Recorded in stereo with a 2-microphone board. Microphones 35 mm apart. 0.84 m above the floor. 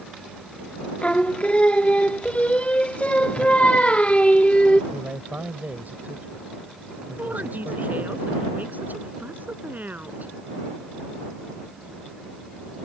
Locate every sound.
1.0 s singing: 35° left (ahead or behind)
4.9 s a man speaking: 55° right (ahead or behind)
7.2 s a woman speaking: 55° right (ahead or behind)